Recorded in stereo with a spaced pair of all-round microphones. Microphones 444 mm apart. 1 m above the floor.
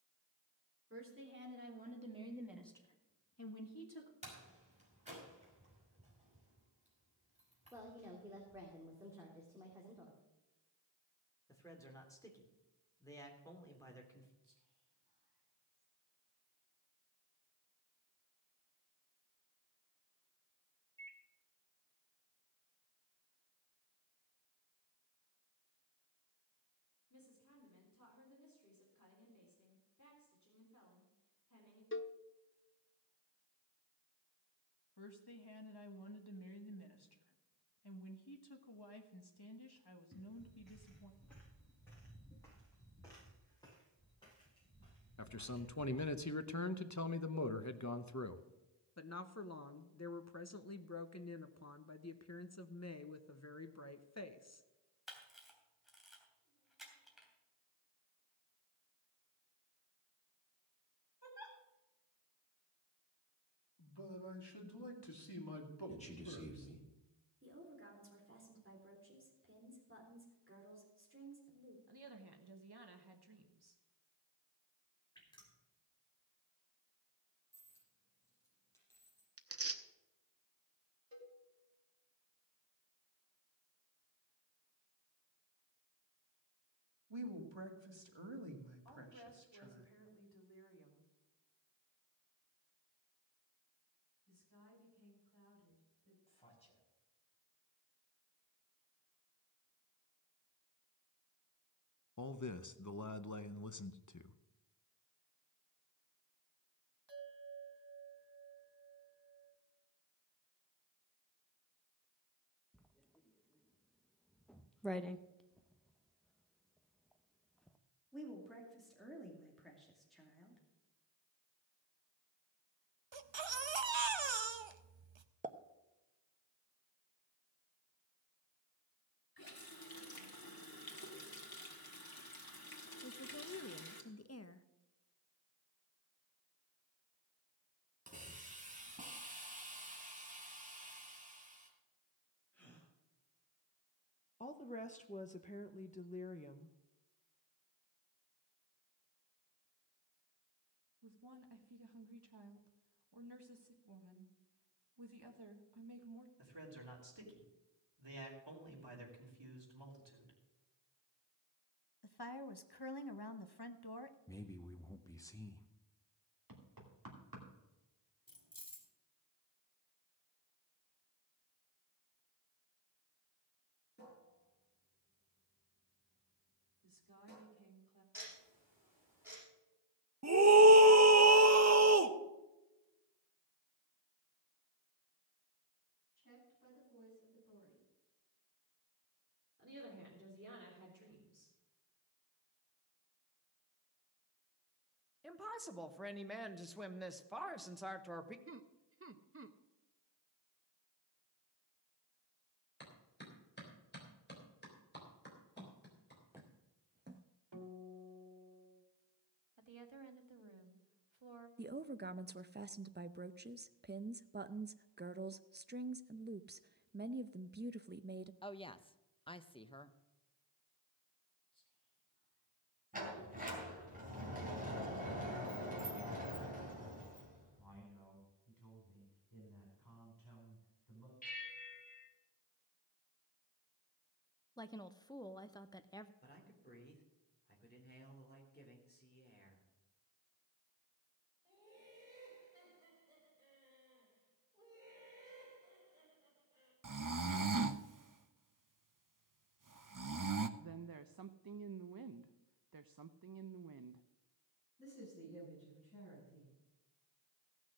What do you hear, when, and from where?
0.9 s a woman speaking: 30° right (ahead or behind), 3.5 m; by 4.1 s 65° left (ahead or behind), 1.6 m
4.2 s a door slam: 15° right (ahead or behind), 5.5 m
7.7 s a woman speaking: 5° right (ahead or behind), 2 m
11.5 s a man speaking: 5° left (ahead or behind), 2.5 m
14.4 s whispering: 65° right (ahead or behind), 3 m
21.0 s a microwave: 5° left (ahead or behind), 1.3 m
27.1 s a woman speaking: 40° left (ahead or behind), 3.5 m
31.9 s a cowbell: 30° left (ahead or behind), 0.5 m
35.0 s a woman speaking: 60° left (ahead or behind), 1.3 m
40.1 s footsteps: centre (ahead or behind), 5 m; by 46.2 s 10° left (ahead or behind), 10 m
45.2 s a man speaking: 40° left (ahead or behind), 0.8 m
49.0 s a woman speaking: 35° left (ahead or behind), 0.8 m
55.1 s a camera shutter: centre (ahead or behind), 3 m
61.2 s a giggle: 55° left (ahead or behind), 3.5 m
63.8 s a man speaking: 60° left (ahead or behind), 2.5 m
65.9 s a man speaking: 15° left (ahead or behind), 3 m
67.4 s a woman speaking: 25° right (ahead or behind), 3.5 m
71.9 s a woman speaking: 60° right (ahead or behind), 1.1 m
75.2 s dripping: 10° left (ahead or behind), 3.5 m
77.5 s a dropped coin: 5° left (ahead or behind), 6.5 m
79.4 s tearing paper: 30° right (ahead or behind), 0.8 m
81.1 s a cowbell: 70° right (ahead or behind), 2.5 m
87.1 s a woman speaking: 80° right, 2.0 m
88.8 s a woman speaking: 60° left (ahead or behind), 3 m
94.3 s a woman speaking: 30° left (ahead or behind), 8 m
96.3 s a man speaking: 15° left (ahead or behind), 6 m
102.2 s a man speaking: 45° left (ahead or behind), 0.6 m
107.1 s a bell: 65° right (ahead or behind), 2 m
112.7 s writing: centre (ahead or behind), 0.7 m
118.1 s a woman speaking: centre (ahead or behind), 2.5 m
123.1 s a baby crying: 75° right (ahead or behind), 0.8 m
125.4 s a pop: 15° right (ahead or behind), 0.8 m
129.4 s a running tap: 55° left (ahead or behind), 1.6 m
133.0 s a woman speaking: 35° left (ahead or behind), 0.7 m
138.1 s a hiss: 15° right (ahead or behind), 2.5 m
142.5 s a gasp: 5° left (ahead or behind), 5.5 m
144.4 s a woman speaking: 15° left (ahead or behind), 0.8 m
151.0 s a woman speaking: 60° right (ahead or behind), 1.7 m
156.4 s a man speaking: 70° right (ahead or behind), 3.5 m
162.0 s a woman speaking: 60° left (ahead or behind), 1.0 m
164.3 s a man speaking: 10° left (ahead or behind), 0.7 m
166.5 s knocking: 50° right (ahead or behind), 2.5 m
168.3 s keys jangling: 85° left, 1.9 m
174.0 s a cupboard door: 20° left (ahead or behind), 8 m
176.8 s a woman speaking: 50° right (ahead or behind), 2.5 m
178.1 s ticking: 5° right (ahead or behind), 6.5 m
180.2 s a scream: 35° right (ahead or behind), 1.3 m
186.2 s a woman speaking: 20° left (ahead or behind), 8 m
189.6 s a woman speaking: 25° right (ahead or behind), 3.5 m
195.2 s a woman speaking: centre (ahead or behind), 1.0 m
198.5 s laughter: 30° right (ahead or behind), 0.8 m
202.8 s a clap: 25° left (ahead or behind), 3.5 m
205.6 s footsteps: 10° left (ahead or behind), 1.5 m; by 207.2 s 25° right (ahead or behind), 1.1 m
207.5 s a guitar: 70° right (ahead or behind), 2 m
209.6 s a woman speaking: 85° right, 1.6 m
211.6 s a woman speaking: 25° right (ahead or behind), 0.6 m
218.4 s a woman speaking: 15° left (ahead or behind), 0.5 m
221.5 s whispering: 10° left (ahead or behind), 6.5 m
222.9 s a sliding door: 20° right (ahead or behind), 3.5 m
227.6 s a man speaking: 50° left (ahead or behind), 4 m
231.2 s a bell: 20° left (ahead or behind), 4.5 m
234.6 s a woman speaking: 10° left (ahead or behind), 0.5 m
236.2 s a man speaking: 20° left (ahead or behind), 3 m
241.4 s laughter: 10° right (ahead or behind), 7 m
246.8 s snoring: 45° right (ahead or behind), 0.7 m
250.6 s a woman speaking: 55° right (ahead or behind), 0.5 m
254.8 s a man speaking: 15° left (ahead or behind), 7 m